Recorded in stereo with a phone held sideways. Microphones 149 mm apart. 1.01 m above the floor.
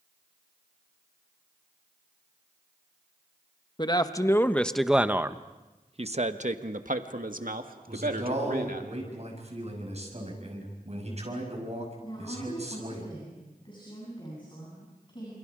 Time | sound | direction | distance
3.8 | a man speaking | 30° left (ahead or behind) | 1.2 m
7.9 | a man speaking | 50° right (ahead or behind) | 6 m
12.0 | a woman speaking | 30° left (ahead or behind) | 9 m